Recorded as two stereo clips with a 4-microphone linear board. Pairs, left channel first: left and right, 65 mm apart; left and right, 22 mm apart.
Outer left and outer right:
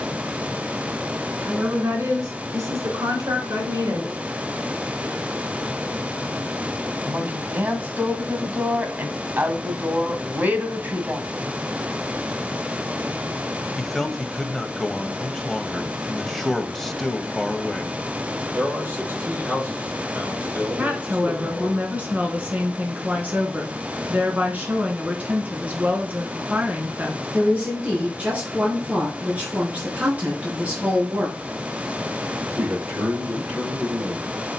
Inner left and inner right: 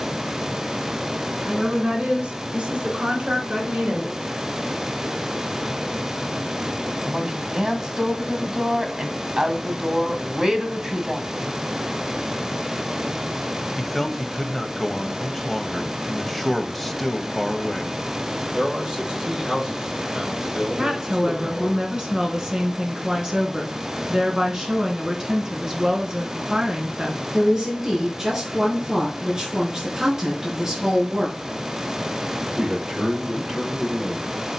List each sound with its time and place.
1.4 s a woman speaking: 50° right (ahead or behind), 2.5 m; by 4.2 s 65° right (ahead or behind), 4 m
7.1 s a woman speaking: 30° right (ahead or behind), 1.8 m
13.8 s a man speaking: centre (ahead or behind), 1.0 m
18.5 s a man speaking: 35° right (ahead or behind), 6 m
20.8 s a woman speaking: 25° right (ahead or behind), 3 m
27.3 s a woman speaking: 25° right (ahead or behind), 4 m
32.6 s a man speaking: 40° right (ahead or behind), 5 m